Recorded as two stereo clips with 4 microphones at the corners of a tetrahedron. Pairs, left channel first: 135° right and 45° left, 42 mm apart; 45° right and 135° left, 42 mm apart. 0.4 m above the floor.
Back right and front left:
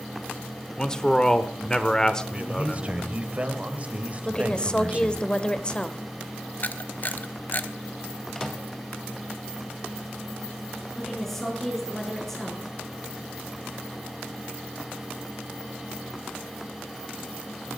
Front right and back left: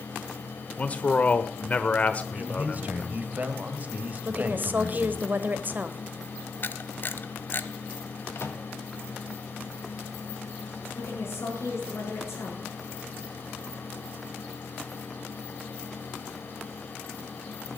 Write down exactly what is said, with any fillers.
Once for all, never ask me about it. He fell on his knees. Looking as salty as the weather itself. Looking as salty as the weather itself.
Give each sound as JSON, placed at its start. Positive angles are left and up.
{"t": 0.8, "sound": "a man speaking", "azimuth_deg": -70, "distance_m": 1.0}
{"t": 2.3, "sound": "a man speaking", "azimuth_deg": 95, "distance_m": 1.9}
{"t": 4.2, "sound": "a woman speaking", "azimuth_deg": 160, "distance_m": 1.2}
{"t": 6.6, "sound": "a camera shutter", "azimuth_deg": -85, "distance_m": 0.9}
{"t": 8.3, "sound": "a microwave", "azimuth_deg": -60, "distance_m": 2.0}
{"t": 10.9, "sound": "a woman speaking", "azimuth_deg": -50, "distance_m": 6.5}